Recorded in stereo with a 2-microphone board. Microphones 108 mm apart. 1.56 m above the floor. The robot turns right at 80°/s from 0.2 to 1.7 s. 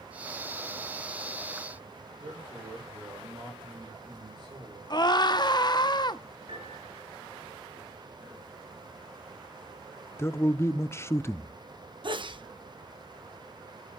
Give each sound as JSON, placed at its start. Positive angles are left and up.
{"t": 2.2, "sound": "a man speaking", "side_deg": -45, "distance_m": 7.0}
{"t": 4.9, "sound": "a scream", "side_deg": 40, "distance_m": 0.8}
{"t": 6.5, "sound": "a piano", "side_deg": -50, "distance_m": 7.0}
{"t": 10.2, "sound": "a man speaking", "side_deg": 25, "distance_m": 0.5}
{"t": 12.0, "sound": "a sneeze", "side_deg": -45, "distance_m": 1.0}